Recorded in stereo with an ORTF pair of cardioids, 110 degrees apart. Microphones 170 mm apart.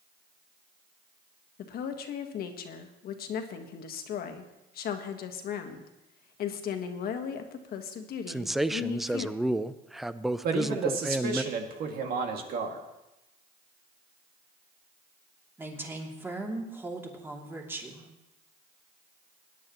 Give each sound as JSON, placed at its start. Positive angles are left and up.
{"t": 1.6, "sound": "a woman speaking", "azimuth_deg": 65, "distance_m": 1.5}
{"t": 8.3, "sound": "a man speaking", "azimuth_deg": 0, "distance_m": 0.5}
{"t": 10.4, "sound": "a man speaking", "azimuth_deg": -60, "distance_m": 2.0}
{"t": 15.6, "sound": "a woman speaking", "azimuth_deg": -15, "distance_m": 2.5}